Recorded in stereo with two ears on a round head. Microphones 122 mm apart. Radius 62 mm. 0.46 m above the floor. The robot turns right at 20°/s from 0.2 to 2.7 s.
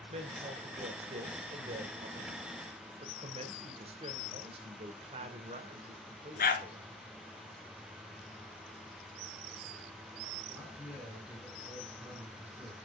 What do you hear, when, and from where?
0.1 s a man speaking: 115° right, 2 m; by 6.9 s 65° right, 2 m
6.4 s a dog barking: 65° left (ahead or behind), 1.5 m
10.5 s a man speaking: 10° right (ahead or behind), 4.5 m